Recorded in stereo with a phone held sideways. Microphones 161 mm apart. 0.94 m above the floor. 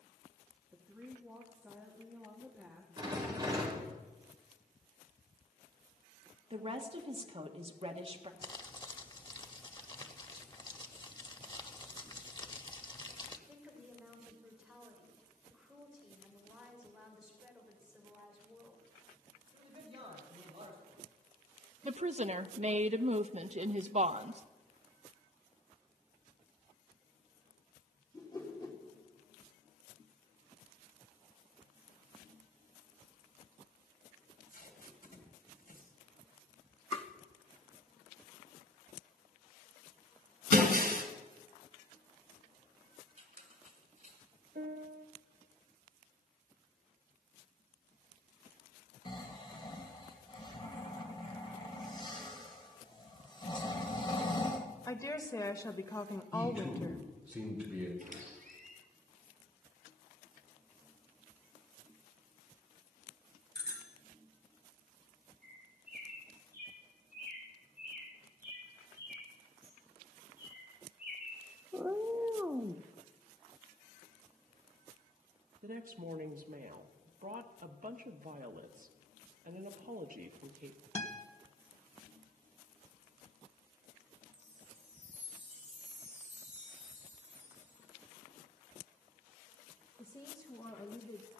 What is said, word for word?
The three walk silently along the path. The rest of his coat is reddish brown. Think of the amount of brutality, the cruelty, and the lies allowed to spread over the civilized world. It was a good yarn. The prisoner made a movement in his bonds. I dare say I shall be coughing all winter. Seemed to be it. The next morning's mail brought a bunch of violets and an apology from Kate. The saints who are alluded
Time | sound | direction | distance
0.7 | a woman speaking | 5° right (ahead or behind) | 1.8 m
3.0 | a rattle | 25° right (ahead or behind) | 4 m
6.5 | a woman speaking | 35° right (ahead or behind) | 1.4 m
8.4 | crumpling | 30° left (ahead or behind) | 0.9 m
13.5 | a woman speaking | 5° right (ahead or behind) | 3 m
19.5 | a man speaking | 35° right (ahead or behind) | 5 m
21.9 | a woman speaking | 45° right (ahead or behind) | 0.5 m
28.1 | a whoosh | 25° left (ahead or behind) | 3 m
34.2 | tape being pulled | 55° left (ahead or behind) | 2.0 m
36.9 | tapping | 40° left (ahead or behind) | 0.9 m
40.5 | breaking glass | 80° right | 2.5 m
43.2 | a squeak | 55° right (ahead or behind) | 1.9 m
44.5 | a piano | 70° right (ahead or behind) | 0.8 m
49.0 | snoring | 30° left (ahead or behind) | 2.5 m
54.9 | a woman speaking | 20° left (ahead or behind) | 0.9 m
56.3 | a man speaking | 10° right (ahead or behind) | 4 m
58.0 | a squeak | 55° right (ahead or behind) | 4 m
63.5 | a bicycle bell | 20° left (ahead or behind) | 2.5 m
65.4 | a bird | 65° right (ahead or behind) | 8 m
71.7 | a cat meowing | 10° right (ahead or behind) | 0.5 m
75.6 | a woman speaking | 60° right (ahead or behind) | 1.1 m
81.0 | a guitar | 40° left (ahead or behind) | 1.2 m
84.3 | a chime | 50° right (ahead or behind) | 3.5 m
90.0 | a woman speaking | 20° left (ahead or behind) | 1.0 m